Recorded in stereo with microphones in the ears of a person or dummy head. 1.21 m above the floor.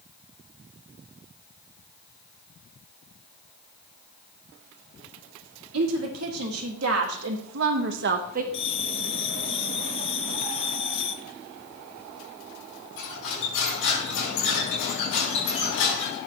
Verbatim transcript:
Into the kitchen she dashed and flung herself. They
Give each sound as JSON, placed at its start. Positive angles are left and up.
{"t": 5.7, "sound": "a woman speaking", "side_deg": -85, "distance_m": 2.5}
{"t": 8.5, "sound": "a bell", "side_deg": 30, "distance_m": 1.0}
{"t": 13.0, "sound": "cutlery clinking", "side_deg": 65, "distance_m": 5.5}